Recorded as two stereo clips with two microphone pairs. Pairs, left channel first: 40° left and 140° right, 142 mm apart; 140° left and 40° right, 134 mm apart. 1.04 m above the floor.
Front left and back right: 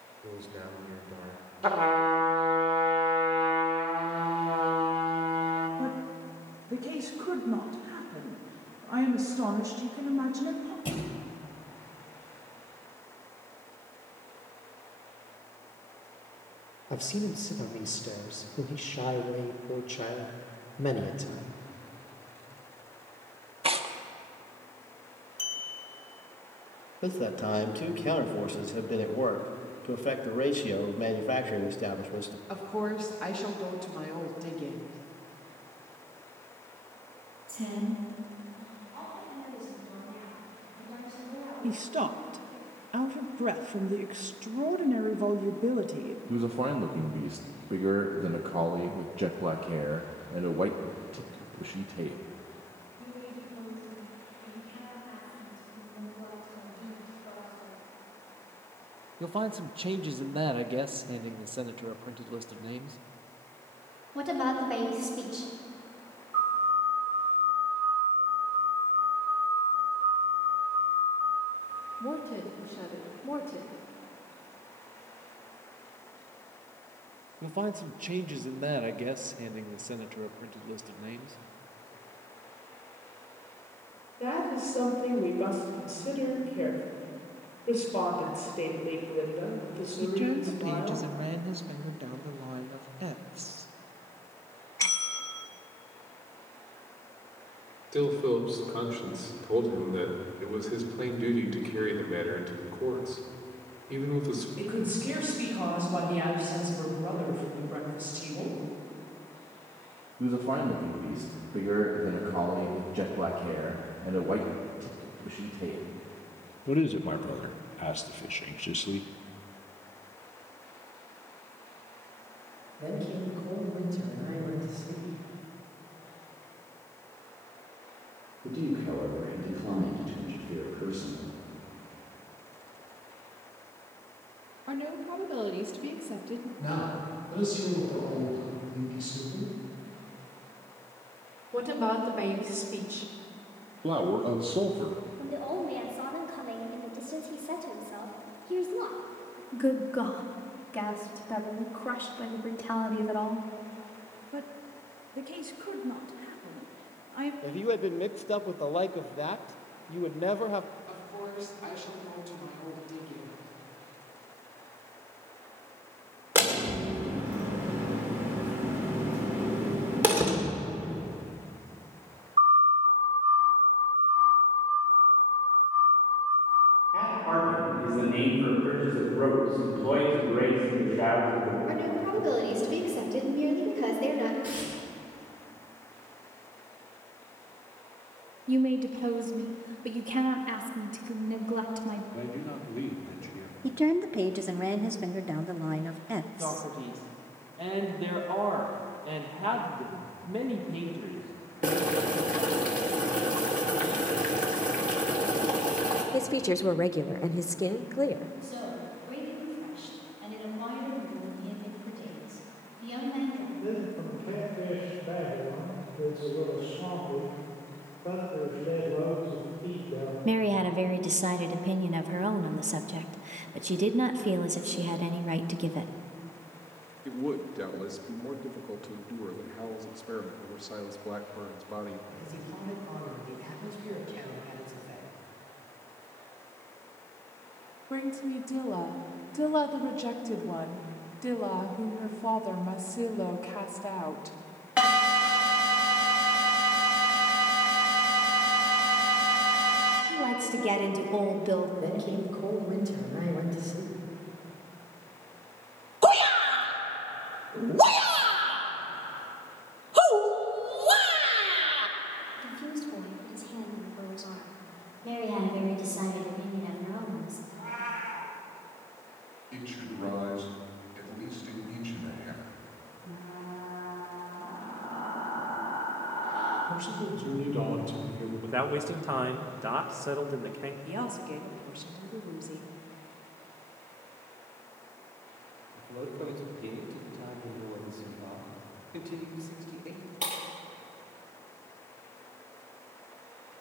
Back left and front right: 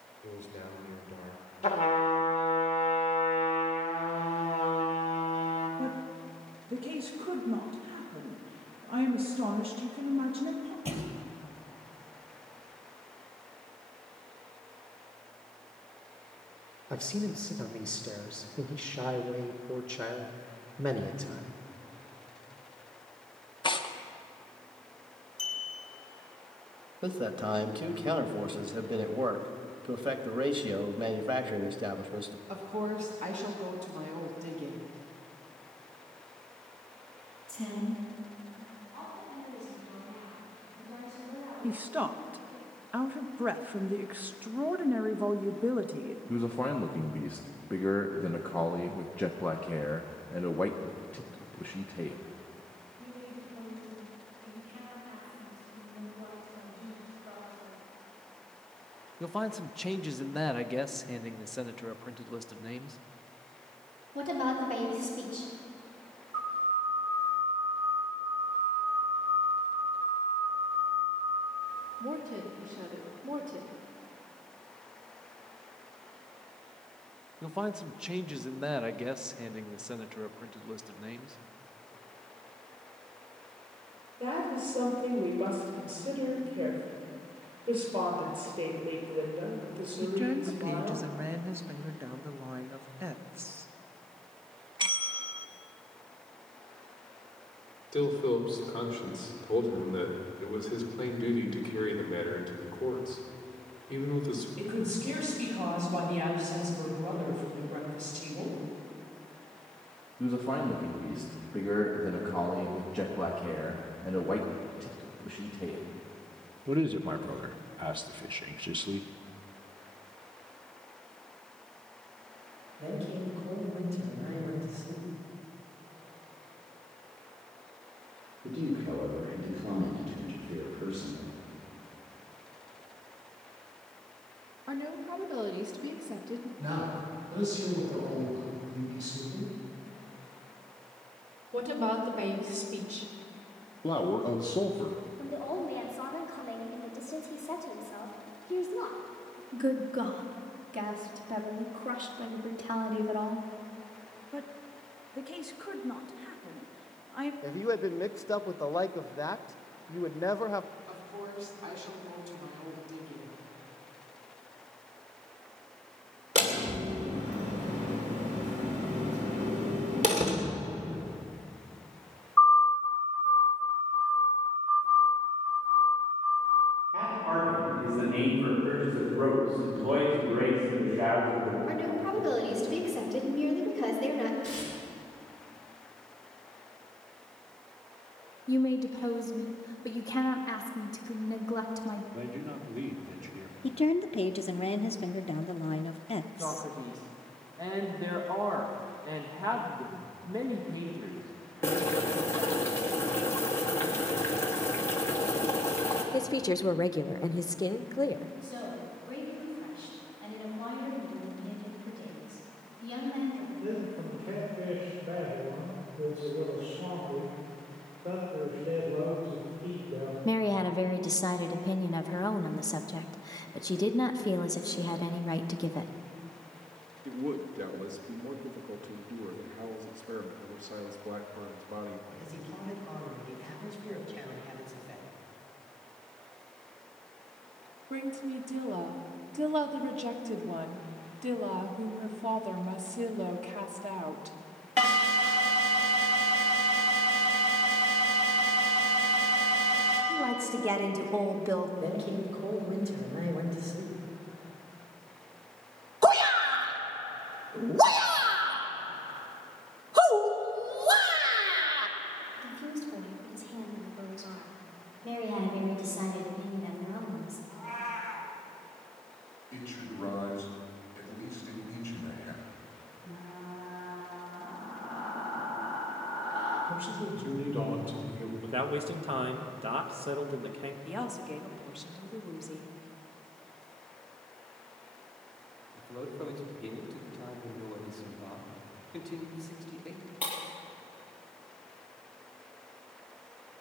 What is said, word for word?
goes down near dark. But the case could not happen. I am astonished you can imagine it possible. I've seen him sit on these stairs when he's shy away, poor child, many a time. Since that time, two counterforces have been at work to affect the ratio of manufacturing establishments. Of course, I shall go to my old digging. Ten. He stopped, out of breath from the extraordinary volubility. He was a fine-looking beast, bigger than a collie with jet black hair and a white tipped bushy tail. You'll find some changes in that, I guess, handing the senator a printed list of names. What about the baby's speech? Morton, he shouted. Morton. You'll find some changes in that, I guess, handing the senator a printed list of names. That is something we must consider carefully. Respondent stately Glinda with a serene smile. He turned the pages and ran his finger down the line of F's. Still, Philip's conscience told him that it was his plain duty to carry the matter into the courts, even with a... It could scarce be caused by the absence of her brother from the breakfast table. He was a fine-looking beast, bigger than a collie with jet black hair and a white tipped bushy tail. What is it, my brother? Asked the fish anxiously. Then came the cold winter and I went to sleep. The Duke, however, declined to interfere personally. Are no probabilities to be accepted? Now, let us hear what the old lady spoken. What about the baby's speech? Flower of sulphur. When the old man saw them coming in the distance, he said to himself, "Here's luck." Good God, gasped Beverly, crushed by the brutality of it all. But the case could not happen. I... If you had been mixed up with the like of that, you would never have... Of course, I shall go to my old digging. Is the name for purchase of ropes employed to grace in the shadows of the... Are no probabilities to be accepted merely because they are not... You may depose me, but you cannot ask me to neglect my... I do not believe that you... He turned the pages and ran his finger down the line of F's. Socrates. And there are, and have been, many painters. His features were regular and his skin clear. So, greatly refreshed, and in a wider mood he had been for days. The young man... Then from Catfish Babylon, it's a little swampy, but there's dead rows of heat. Mary had a very decided opinion of her own on the subject, but she did not feel as if she had any right to give it. It would, doubtless, be more difficult to endure than Howell's experiment over Silas Blackburn's body. As a common honor, the atmosphere of town had its effect. Bring to me Dilla, Dilla the rejected one, Dilla whom her father Masilo cast out. He likes to get into old Bill. Then came the cold winter and I went to sleep. Confused for her, his hand on the boy's arm. Mary had a very decided opinion of her own. It should rise at least an inch and a half. Percival journeyed on to the moon. Without wasting time, Dot settled in the Kank Yasuke portion of the Ruzi. The float funds of payment to the town of Lord Zimba continued sixty-eight.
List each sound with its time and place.
0.2 s a man speaking: 165° left, 3 m
1.6 s a trumpet: 175° left, 1.3 m
5.8 s a woman speaking: 75° right, 1.4 m
10.8 s a thud: 5° right, 3 m
16.9 s a man speaking: 20° left, 0.8 m
23.6 s tearing paper: 175° right, 0.7 m
25.4 s a clink: straight behind, 3 m
27.0 s a man speaking: 15° left, 1.2 m
32.5 s a woman speaking: 40° right, 1.4 m
37.5 s a woman speaking: 130° right, 2.5 m
38.9 s a woman speaking: 65° right, 6.5 m
41.6 s a woman speaking: 115° right, 0.8 m
46.3 s a man speaking: 145° right, 0.7 m
53.0 s a woman speaking: 15° right, 5 m
59.2 s a man speaking: 130° right, 0.5 m
64.2 s a woman speaking: 50° right, 3 m
66.3 s a siren: 80° right, 3.5 m; by 71.2 s 55° right, 5.5 m
72.0 s a woman speaking: 30° right, 1.6 m
77.4 s a man speaking: 120° right, 0.6 m
84.2 s a woman speaking: straight ahead, 4.5 m
90.0 s a woman speaking: 105° right, 0.8 m
94.8 s a bell: 15° right, 0.6 m
97.9 s a man speaking: 165° right, 3 m
104.6 s a woman speaking: 60° right, 5.5 m
110.2 s a man speaking: 135° right, 1.8 m
116.7 s a man speaking: 10° left, 0.6 m
122.8 s a man speaking: 75° right, 6 m
128.4 s a man speaking: 75° right, 2.5 m
134.7 s a woman speaking: 95° right, 1.6 m
136.6 s a man speaking: 10° right, 4.5 m
141.5 s a woman speaking: 65° right, 2.5 m
143.8 s a man speaking: 170° right, 0.9 m
145.2 s a woman speaking: 150° right, 3 m
149.5 s a woman speaking: 35° right, 1.6 m
154.3 s a woman speaking: 125° right, 1.5 m
157.4 s a man speaking: 75° left, 0.5 m
160.9 s a woman speaking: straight ahead, 3.5 m
166.3 s a door slam: 65° right, 2.5 m
172.4 s a siren: 130° right, 3.5 m; by 176.8 s 115° right, 7 m
176.9 s a man speaking: 40° right, 4.5 m
181.7 s a woman speaking: 125° right, 3.5 m
184.4 s tearing paper: 60° right, 6.5 m
188.5 s a woman speaking: 155° right, 1.3 m
192.1 s a man speaking: 25° right, 1.9 m
193.6 s a woman speaking: 155° left, 0.5 m
196.4 s a man speaking: 95° right, 1.5 m
201.6 s boiling: 150° right, 1.8 m
206.1 s a woman speaking: 95° left, 0.6 m
208.4 s a woman speaking: 90° right, 7 m
213.6 s a man speaking: 15° right, 3 m
220.2 s a woman speaking: 160° right, 0.9 m
227.1 s a man speaking: 50° right, 1.2 m
232.1 s a man speaking: 130° right, 5.5 m
237.9 s a woman speaking: 25° right, 1.4 m
244.8 s an alarm: 55° right, 3 m
250.1 s a woman speaking: 105° right, 1.5 m
251.8 s a man speaking: 75° right, 3 m
256.0 s a shout: 95° right, 1.4 m
262.4 s a woman speaking: 15° right, 2.5 m
265.0 s a woman speaking: 80° right, 4 m
267.5 s a cat meowing: 130° right, 4 m
269.5 s a man speaking: 150° right, 3.5 m
273.1 s frying: 105° right, 7 m
276.7 s a man speaking: 115° right, 3.5 m
278.4 s a man speaking: 70° right, 1.1 m
280.9 s a woman speaking: 125° right, 1.6 m
285.7 s a man speaking: 130° right, 2.5 m
290.2 s breaking glass: 115° right, 4.5 m